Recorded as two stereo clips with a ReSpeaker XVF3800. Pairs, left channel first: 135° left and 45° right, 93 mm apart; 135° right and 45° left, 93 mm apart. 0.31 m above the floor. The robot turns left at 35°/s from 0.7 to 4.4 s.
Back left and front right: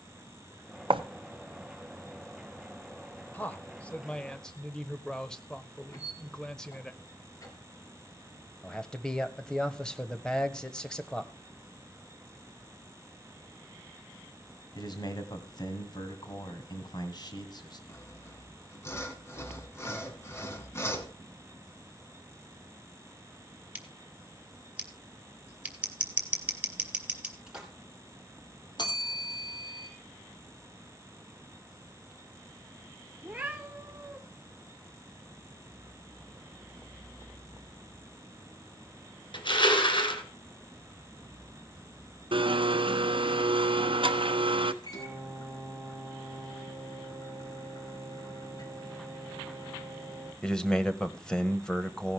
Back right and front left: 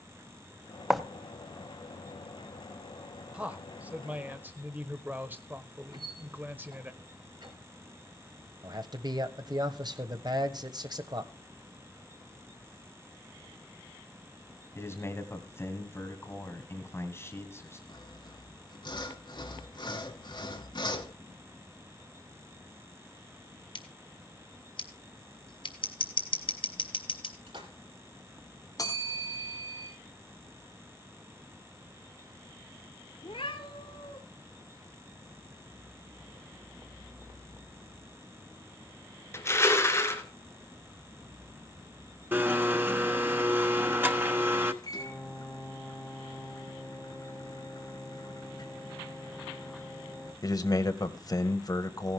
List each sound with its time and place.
0.9 s writing: 40° right, 0.9 m; by 1.0 s 45° right, 0.9 m
3.3 s a man speaking: 105° left, 1.1 m; by 6.9 s 65° left, 1.1 m
5.9 s a squeak: 85° left, 3.5 m
8.6 s a man speaking: 55° left, 1.3 m
14.8 s a man speaking: 165° left, 2 m
17.9 s sawing: 165° right, 2 m
23.8 s scissors: 120° right, 2 m
27.5 s a splash: 35° left, 4.5 m
28.8 s a bell: 175° left, 2.5 m
33.2 s a cat meowing: 120° right, 1.9 m
39.3 s crushing: 165° left, 2 m
42.3 s a blender: 20° right, 0.9 m
44.8 s a microwave: straight behind, 4 m
50.4 s a man speaking: 145° right, 1.3 m